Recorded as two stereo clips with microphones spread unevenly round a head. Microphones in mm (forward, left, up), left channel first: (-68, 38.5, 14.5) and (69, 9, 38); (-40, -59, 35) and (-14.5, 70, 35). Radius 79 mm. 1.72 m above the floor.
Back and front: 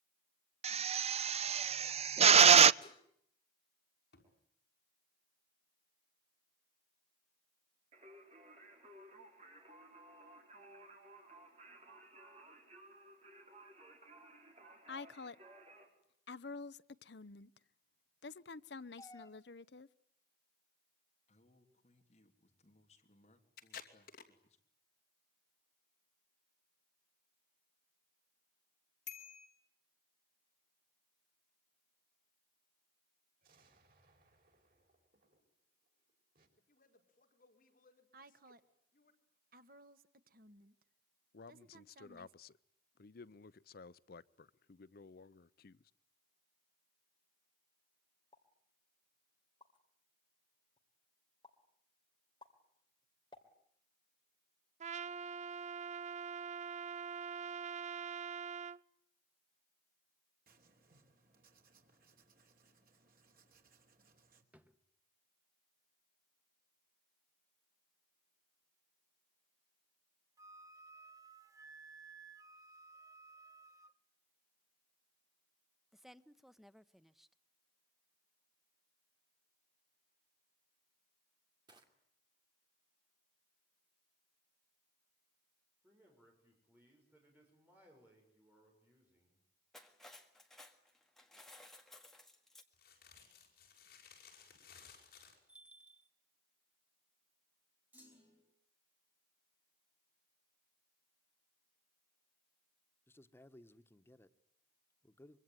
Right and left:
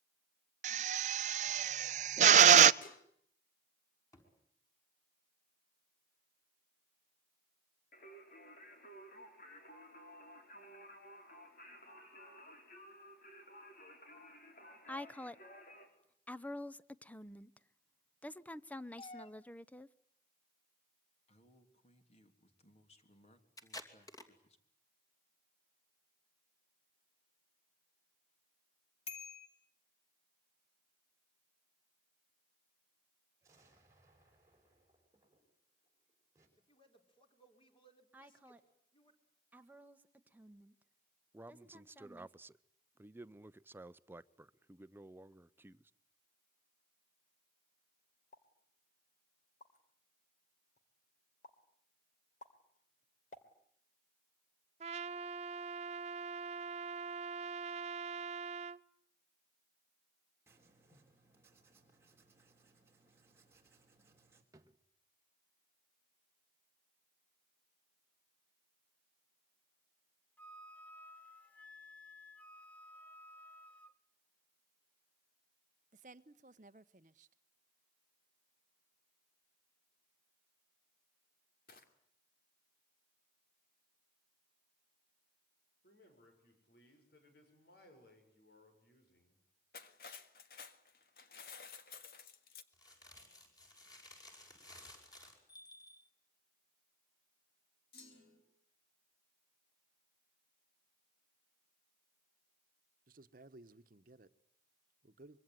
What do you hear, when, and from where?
0.6 s a drill: 35° left, 0.5 m
2.8 s dishes clattering: 125° right, 3 m
4.1 s a thud: 165° right, 6 m
7.9 s singing: 65° right, 5 m
14.9 s a woman speaking: straight behind, 0.7 m
19.0 s a cat meowing: 115° right, 1.2 m
21.3 s a man speaking: 140° right, 3.5 m
23.6 s tape being pulled: 165° right, 3 m
29.1 s a bicycle bell: 145° right, 4 m
33.4 s an explosion: 5° left, 5.5 m
36.6 s a man speaking: 155° right, 5 m
38.1 s a woman speaking: straight ahead, 1.6 m
41.3 s a man speaking: 150° left, 0.7 m
48.3 s a pop: 125° right, 2.5 m
54.8 s a trumpet: 30° left, 0.5 m
60.5 s writing: 5° left, 3 m
64.5 s a drawer: 35° left, 1.0 m
70.4 s a flute: 30° right, 0.7 m
75.9 s a woman speaking: 65° left, 0.8 m
81.7 s crushing: 70° right, 2.5 m
85.8 s a man speaking: 90° right, 6.5 m
89.7 s cutlery clinking: 100° right, 1.8 m
92.7 s a crack: 165° right, 8.5 m
95.5 s a bell: 65° right, 1.1 m
97.9 s a clunk: 90° right, 5 m
103.1 s a man speaking: 90° left, 1.1 m